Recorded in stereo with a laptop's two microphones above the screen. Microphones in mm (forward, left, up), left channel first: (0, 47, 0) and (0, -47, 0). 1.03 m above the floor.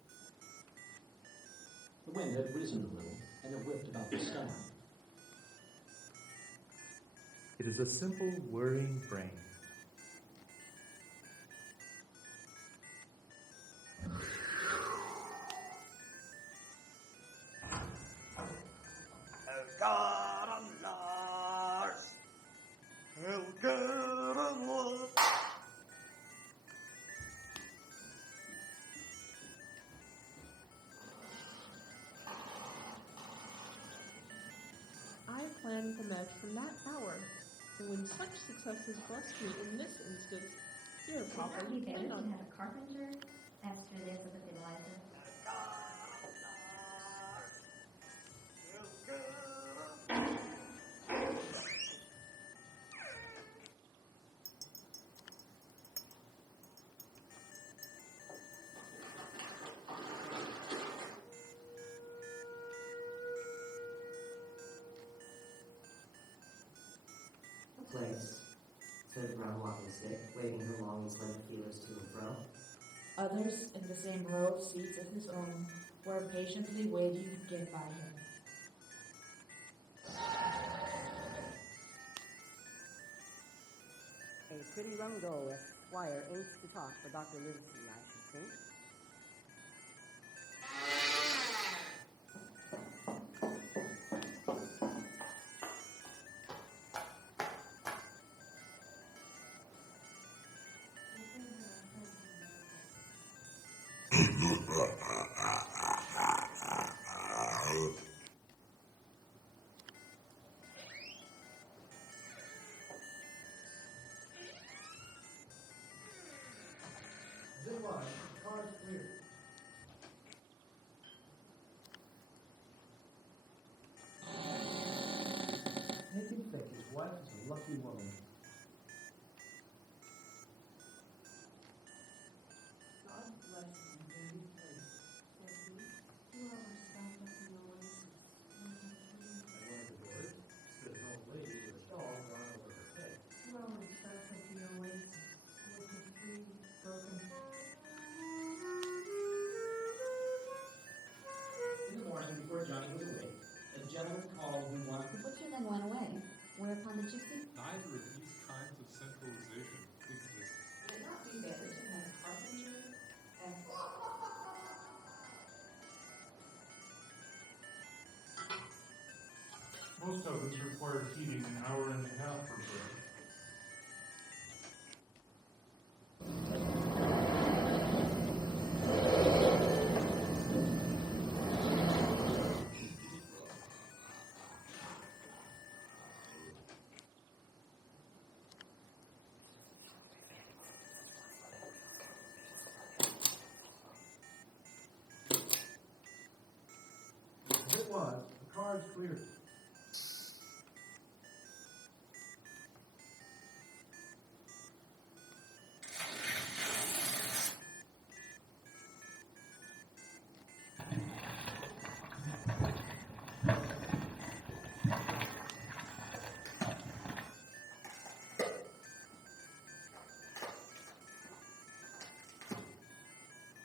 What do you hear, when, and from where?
2.1 s a man speaking: 60° right (ahead or behind), 1.6 m
4.1 s a cough: centre (ahead or behind), 3.5 m
7.6 s a man speaking: 25° right (ahead or behind), 0.6 m
14.0 s a whoosh: 55° right (ahead or behind), 1.6 m
17.6 s a cupboard door: 20° left (ahead or behind), 1.3 m
19.5 s singing: 35° right (ahead or behind), 0.6 m
25.2 s a clap: 60° right (ahead or behind), 1.9 m
27.2 s footsteps: 10° right (ahead or behind), 1.5 m; by 30.5 s 60° right (ahead or behind), 3 m
30.9 s a squeak: 80° right, 4.5 m
35.3 s a woman speaking: 55° left (ahead or behind), 0.7 m
41.3 s a woman speaking: 15° right (ahead or behind), 1.8 m
45.1 s singing: 35° right (ahead or behind), 1.2 m
50.1 s ticking: 15° right (ahead or behind), 4.5 m
51.5 s a squeak: 30° left (ahead or behind), 1.0 m
54.5 s a clink: 35° left (ahead or behind), 0.5 m
58.8 s a rattle: 80° right, 5.5 m
61.2 s a flute: 50° left (ahead or behind), 1.9 m
67.8 s a man speaking: 55° right (ahead or behind), 3 m
73.2 s a woman speaking: 70° right (ahead or behind), 1.5 m
80.0 s a shout: 65° right (ahead or behind), 5.5 m
84.5 s a man speaking: 25° left (ahead or behind), 0.6 m
90.6 s a blender: 5° right (ahead or behind), 2.5 m
92.3 s running footsteps: 40° left (ahead or behind), 3.5 m; by 95.1 s 60° left (ahead or behind), 2.5 m
95.2 s footsteps: 30° left (ahead or behind), 1.7 m; by 98.0 s 5° right (ahead or behind), 2.5 m
101.1 s a woman speaking: 10° right (ahead or behind), 4.5 m
104.1 s laughter: 30° left (ahead or behind), 0.6 m
110.8 s a squeak: 15° right (ahead or behind), 1.1 m
117.6 s a man speaking: 65° right (ahead or behind), 4.5 m
121.0 s a piano: 75° right (ahead or behind), 3.5 m
124.2 s a cupboard door: 80° right, 0.5 m
126.1 s a man speaking: 55° left (ahead or behind), 1.3 m
133.0 s a woman speaking: 70° right (ahead or behind), 2.5 m
136.3 s a woman speaking: 70° left (ahead or behind), 1.1 m
139.5 s a man speaking: 55° right (ahead or behind), 4.5 m
143.4 s a woman speaking: 15° right (ahead or behind), 4.5 m
147.3 s a flute: 5° left (ahead or behind), 1.1 m
151.9 s a man speaking: 75° right (ahead or behind), 2.5 m
155.1 s a woman speaking: 55° right (ahead or behind), 1.1 m
157.6 s a man speaking: 10° left (ahead or behind), 2.5 m
160.8 s a woman speaking: 75° right (ahead or behind), 3.5 m
163.7 s laughter: 50° right (ahead or behind), 2.5 m
168.4 s dishes clattering: 75° left (ahead or behind), 2.5 m
170.0 s a man speaking: 80° left, 2.0 m
176.2 s breathing: 55° left (ahead or behind), 2 m
182.7 s laughter: 70° right (ahead or behind), 2.0 m
189.4 s whispering: 20° right (ahead or behind), 0.8 m
193.0 s a camera shutter: 70° left (ahead or behind), 0.7 m
197.6 s a man speaking: 40° right (ahead or behind), 3 m
199.9 s a hiss: 45° left (ahead or behind), 0.5 m
205.8 s tearing paper: 10° left (ahead or behind), 5.5 m
210.8 s boiling: 15° left (ahead or behind), 1.0 m
216.4 s a crack: 35° left (ahead or behind), 4 m